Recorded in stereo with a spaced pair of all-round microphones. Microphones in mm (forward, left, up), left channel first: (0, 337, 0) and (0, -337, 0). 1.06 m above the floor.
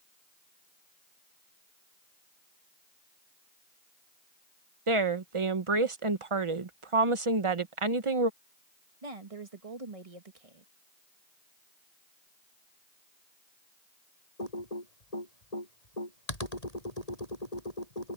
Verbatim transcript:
There, they embraced and parted, promising that if anything were... Then there is the Golden Lady of the Cave.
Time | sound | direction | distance
4.9 | a woman speaking | 50° right (ahead or behind) | ?
9.0 | a woman speaking | 55° right (ahead or behind) | ?
14.4 | typing on a keyboard | 65° left (ahead or behind) | ?